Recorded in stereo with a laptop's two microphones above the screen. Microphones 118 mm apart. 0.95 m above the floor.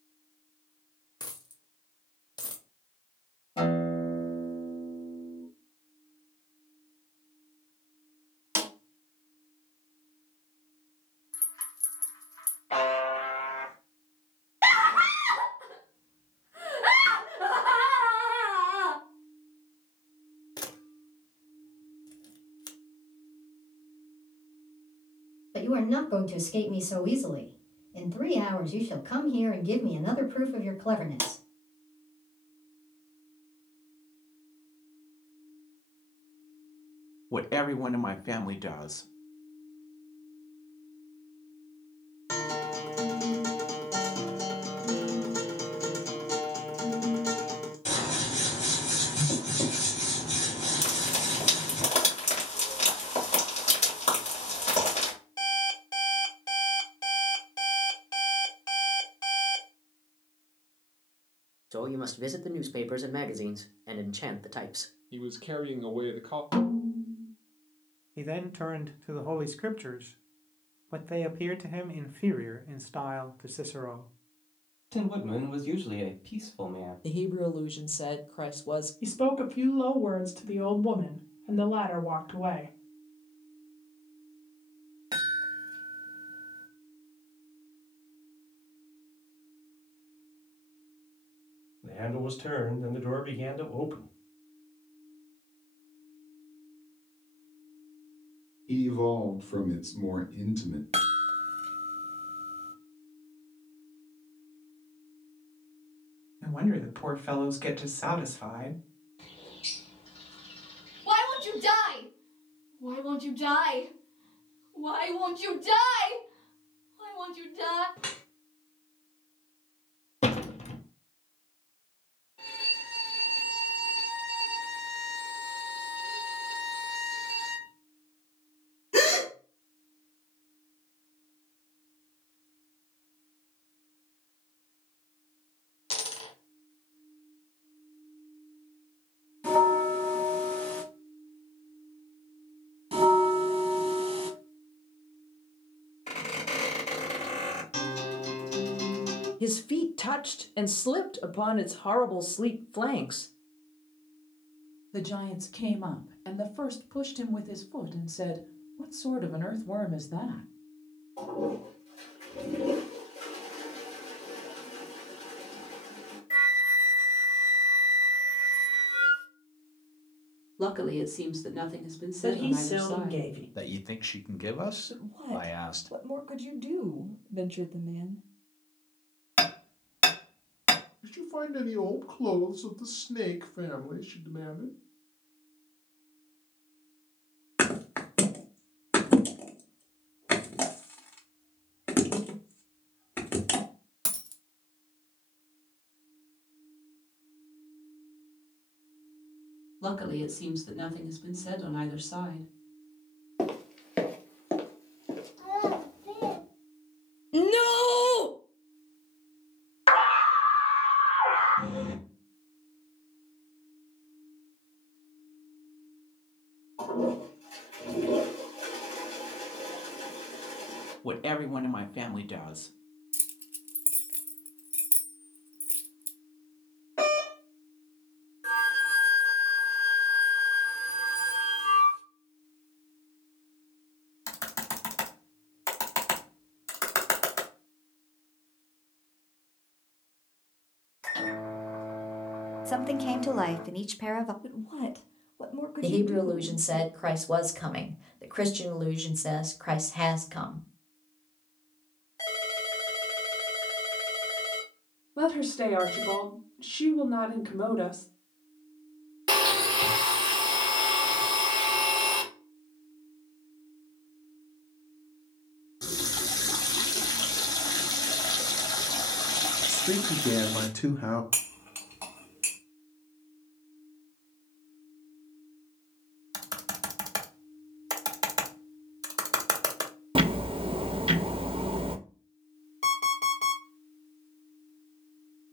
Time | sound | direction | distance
1.2 | a dropped coin | 35° left (ahead or behind) | 0.8 m
3.6 | a guitar | 45° left (ahead or behind) | 1.9 m
8.6 | a snare drum | 20° right (ahead or behind) | 0.6 m
11.3 | a rattle | 30° left (ahead or behind) | 0.7 m
12.7 | a buzzer | 65° left (ahead or behind) | 0.8 m
14.6 | a scream | 20° right (ahead or behind) | 0.8 m
20.6 | a camera shutter | 35° left (ahead or behind) | 0.6 m
25.5 | a woman speaking | 60° left (ahead or behind) | 2.5 m
31.2 | a snare drum | 15° right (ahead or behind) | 0.5 m
37.3 | a woman speaking | 30° left (ahead or behind) | 0.6 m
42.3 | a guitar | 25° left (ahead or behind) | 1.4 m
47.9 | scissors | 70° left (ahead or behind) | 2.5 m
50.8 | frying | 70° left (ahead or behind) | 1.7 m
55.4 | an alarm clock | 35° left (ahead or behind) | 1.5 m
61.7 | a man speaking | 30° right (ahead or behind) | 0.8 m
65.1 | a man speaking | 50° right (ahead or behind) | 0.8 m
66.5 | a snare drum | 35° left (ahead or behind) | 1.0 m
68.2 | a man speaking | 15° right (ahead or behind) | 0.7 m
74.9 | a man speaking | 65° left (ahead or behind) | 1.9 m
77.0 | a woman speaking | 50° left (ahead or behind) | 0.7 m
79.0 | a woman speaking | 65° left (ahead or behind) | 1.2 m
85.1 | a chime | 35° right (ahead or behind) | 0.8 m
91.8 | a man speaking | 65° left (ahead or behind) | 1.8 m
98.7 | a man speaking | 70° left (ahead or behind) | 2.0 m
100.9 | a chime | 60° right (ahead or behind) | 0.6 m
106.4 | a woman speaking | 15° left (ahead or behind) | 1.5 m
109.2 | a bird | 50° left (ahead or behind) | 1.4 m
111.1 | a shout | 65° left (ahead or behind) | 2.0 m
118.0 | dripping | 10° left (ahead or behind) | 0.8 m
120.2 | a door slam | 70° left (ahead or behind) | 0.6 m
122.4 | a violin | 50° left (ahead or behind) | 1.4 m
128.9 | a gasp | 60° left (ahead or behind) | 2 m
135.9 | a dropped coin | 50° left (ahead or behind) | 0.8 m
139.4 | a bell | 10° left (ahead or behind) | 1.1 m
142.9 | a bell | 50° right (ahead or behind) | 0.7 m
146.1 | a squeak | 70° left (ahead or behind) | 2 m
147.7 | a guitar | 65° left (ahead or behind) | 2 m
149.4 | a woman speaking | 45° left (ahead or behind) | 0.6 m
154.9 | a woman speaking | 30° left (ahead or behind) | 0.8 m
161.2 | a toilet flushing | 65° left (ahead or behind) | 2 m
166.3 | a flute | 70° left (ahead or behind) | 2 m
170.6 | a woman speaking | centre (ahead or behind) | 0.7 m
172.2 | a woman speaking | 65° left (ahead or behind) | 1.6 m
173.6 | a man speaking | 30° left (ahead or behind) | 0.5 m
174.9 | a woman speaking | 60° right (ahead or behind) | 0.6 m
179.4 | hammering | 15° left (ahead or behind) | 1.4 m
181.0 | a man speaking | 30° left (ahead or behind) | 1.3 m
187.6 | a thud | 15° left (ahead or behind) | 1.0 m
194.1 | a dropped coin | 35° right (ahead or behind) | 0.7 m
199.8 | a woman speaking | 65° left (ahead or behind) | 2.5 m
203.4 | footsteps | centre (ahead or behind) | 1.3 m
205.4 | a child speaking | 60° left (ahead or behind) | 1.7 m
207.3 | a shout | 55° left (ahead or behind) | 0.6 m
209.9 | a scream | 50° left (ahead or behind) | 1.0 m
216.8 | a toilet flushing | 60° left (ahead or behind) | 2 m
221.0 | a woman speaking | 50° left (ahead or behind) | 0.7 m
223.1 | keys jangling | 20° right (ahead or behind) | 0.5 m
227.0 | a doorbell | 20° left (ahead or behind) | 1.5 m
228.4 | a flute | 75° left (ahead or behind) | 1.4 m
234.3 | typing on a keyboard | 25° left (ahead or behind) | 0.6 m
241.0 | a microwave | 10° left (ahead or behind) | 1.7 m
242.7 | a woman speaking | 5° left (ahead or behind) | 0.6 m
244.4 | a woman speaking | 60° left (ahead or behind) | 0.6 m
245.8 | a woman speaking | 5° right (ahead or behind) | 1.2 m
252.2 | a ringtone | 30° left (ahead or behind) | 1.3 m
255.2 | a woman speaking | 40° left (ahead or behind) | 1.6 m
259.3 | a blender | 40° right (ahead or behind) | 1.0 m
265.8 | a running tap | 30° left (ahead or behind) | 0.6 m
269.7 | a man speaking | 20° left (ahead or behind) | 0.6 m
271.3 | cutlery clinking | 20° right (ahead or behind) | 0.9 m
276.3 | typing on a keyboard | 35° right (ahead or behind) | 0.8 m
280.1 | ticking | 50° right (ahead or behind) | 0.6 m
282.8 | an alarm clock | 70° left (ahead or behind) | 1.5 m